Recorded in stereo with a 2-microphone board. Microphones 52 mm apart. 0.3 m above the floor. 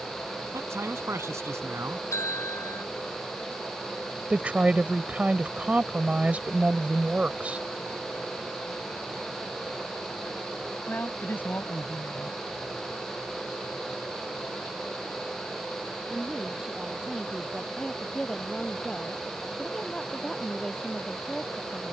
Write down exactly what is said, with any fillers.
What time was precious just now? They've tried every kind of compromise, but none of them works. Well, it is all over now. Indeed, she added trying to, but I have to feel that long ago. But I have not forgotten the way some of the girls took her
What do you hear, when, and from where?
0.5 s a man speaking: 65° right (ahead or behind)
2.1 s a bell: 70° left (ahead or behind)
4.3 s a woman speaking: 25° right (ahead or behind)
10.9 s a woman speaking: 40° left (ahead or behind)
16.1 s a woman speaking: 10° right (ahead or behind)
17.8 s a woman speaking: 10° left (ahead or behind)